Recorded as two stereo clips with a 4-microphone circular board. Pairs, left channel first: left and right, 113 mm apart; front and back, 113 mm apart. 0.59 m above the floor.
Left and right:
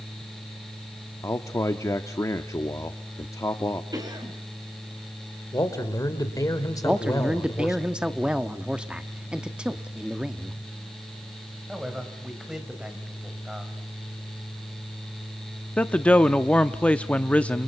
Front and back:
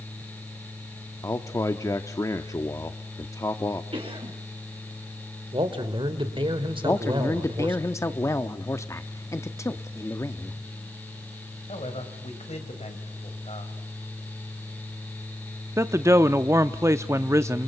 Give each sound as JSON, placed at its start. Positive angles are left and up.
{"t": 1.2, "sound": "a man speaking", "azimuth_deg": 45, "distance_m": 0.8}
{"t": 3.9, "sound": "a cough", "azimuth_deg": -145, "distance_m": 5.5}
{"t": 5.5, "sound": "a man speaking", "azimuth_deg": 145, "distance_m": 2.5}
{"t": 6.8, "sound": "a man speaking", "azimuth_deg": -20, "distance_m": 1.0}
{"t": 11.7, "sound": "a man speaking", "azimuth_deg": -5, "distance_m": 3.5}
{"t": 15.8, "sound": "a man speaking", "azimuth_deg": 155, "distance_m": 0.6}